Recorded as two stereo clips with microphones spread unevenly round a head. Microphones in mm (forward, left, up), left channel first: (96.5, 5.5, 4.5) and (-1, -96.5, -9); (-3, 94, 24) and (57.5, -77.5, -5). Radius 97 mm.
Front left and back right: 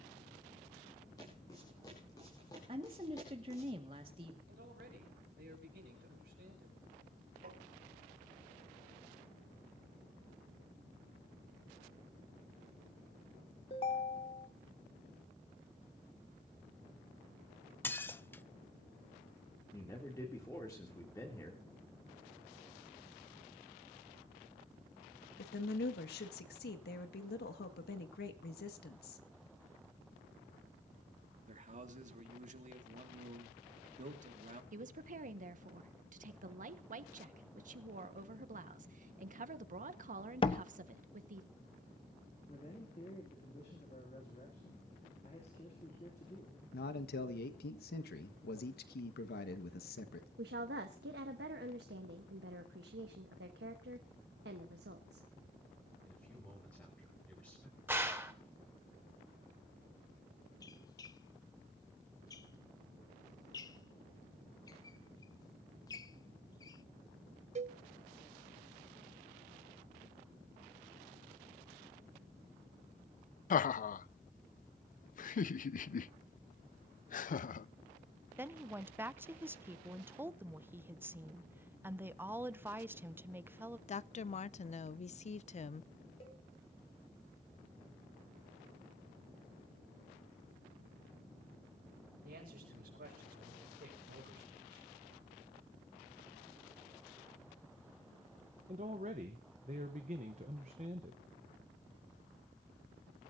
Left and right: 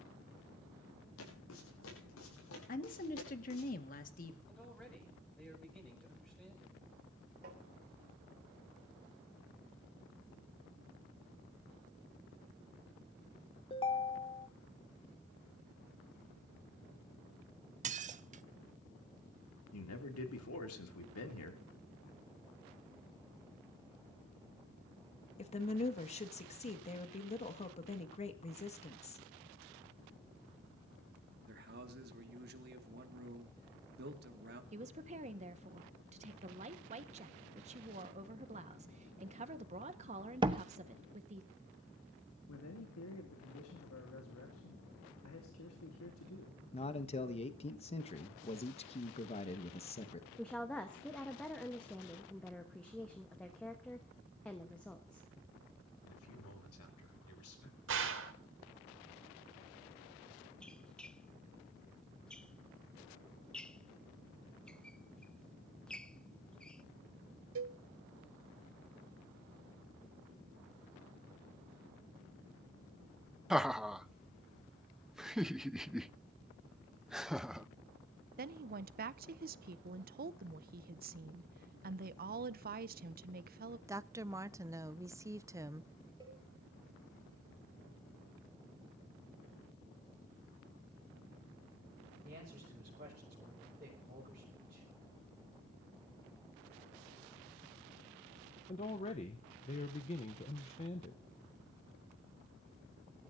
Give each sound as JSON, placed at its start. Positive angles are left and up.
{"t": 1.2, "sound": "footsteps", "azimuth_deg": 120, "distance_m": 8.0}
{"t": 2.7, "sound": "a woman speaking", "azimuth_deg": 160, "distance_m": 1.8}
{"t": 4.5, "sound": "a man speaking", "azimuth_deg": -165, "distance_m": 6.5}
{"t": 7.4, "sound": "tapping", "azimuth_deg": -120, "distance_m": 3.0}
{"t": 13.7, "sound": "a ringtone", "azimuth_deg": 70, "distance_m": 1.1}
{"t": 17.8, "sound": "dishes clattering", "azimuth_deg": -20, "distance_m": 0.7}
{"t": 19.7, "sound": "a man speaking", "azimuth_deg": 120, "distance_m": 3.0}
{"t": 25.4, "sound": "a woman speaking", "azimuth_deg": 55, "distance_m": 1.8}
{"t": 31.5, "sound": "a man speaking", "azimuth_deg": -105, "distance_m": 2.0}
{"t": 34.7, "sound": "a woman speaking", "azimuth_deg": -120, "distance_m": 1.3}
{"t": 40.4, "sound": "a door slam", "azimuth_deg": -5, "distance_m": 1.0}
{"t": 42.5, "sound": "a man speaking", "azimuth_deg": 110, "distance_m": 2.5}
{"t": 46.7, "sound": "a man speaking", "azimuth_deg": 50, "distance_m": 1.4}
{"t": 50.4, "sound": "a woman speaking", "azimuth_deg": -165, "distance_m": 1.1}
{"t": 56.0, "sound": "a man speaking", "azimuth_deg": 130, "distance_m": 5.0}
{"t": 57.9, "sound": "a gunshot", "azimuth_deg": -55, "distance_m": 3.5}
{"t": 60.6, "sound": "a squeak", "azimuth_deg": 45, "distance_m": 0.5}
{"t": 67.5, "sound": "a cowbell", "azimuth_deg": -90, "distance_m": 0.6}
{"t": 73.5, "sound": "laughter", "azimuth_deg": 15, "distance_m": 0.5}
{"t": 78.4, "sound": "a woman speaking", "azimuth_deg": -65, "distance_m": 0.7}
{"t": 83.9, "sound": "a woman speaking", "azimuth_deg": 5, "distance_m": 0.5}
{"t": 86.2, "sound": "a cowbell", "azimuth_deg": 0, "distance_m": 6.5}
{"t": 92.2, "sound": "a man speaking", "azimuth_deg": -130, "distance_m": 5.5}
{"t": 98.7, "sound": "a man speaking", "azimuth_deg": 170, "distance_m": 0.8}